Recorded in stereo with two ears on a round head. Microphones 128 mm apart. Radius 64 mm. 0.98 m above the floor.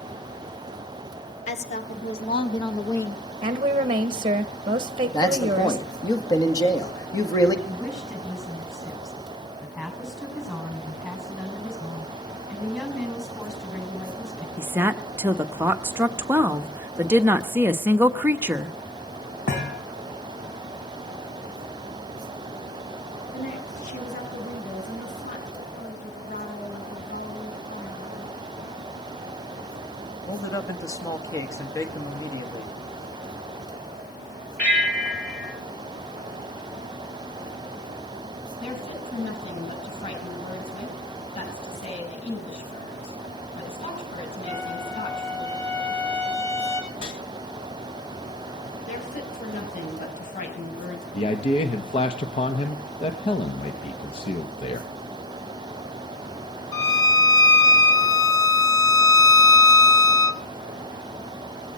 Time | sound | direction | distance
1.5 | a woman speaking | 55° left (ahead or behind) | 3 m
3.4 | a woman speaking | 35° right (ahead or behind) | 1.0 m
5.1 | a man speaking | 25° left (ahead or behind) | 2.0 m
7.7 | a woman speaking | 5° left (ahead or behind) | 6.5 m
14.6 | a woman speaking | 15° right (ahead or behind) | 0.9 m
19.5 | a thud | 60° left (ahead or behind) | 4 m
23.3 | a woman speaking | 60° left (ahead or behind) | 8.5 m
30.3 | a man speaking | 20° left (ahead or behind) | 1.5 m
34.6 | a bell | 10° left (ahead or behind) | 7.5 m
38.6 | a woman speaking | 40° left (ahead or behind) | 9.5 m
44.5 | a trumpet | 20° left (ahead or behind) | 5.5 m
46.9 | a whoosh | 40° left (ahead or behind) | 2.5 m
48.9 | a woman speaking | 60° left (ahead or behind) | 6.5 m
51.1 | a man speaking | 40° left (ahead or behind) | 1.1 m
56.7 | a violin | 25° left (ahead or behind) | 0.8 m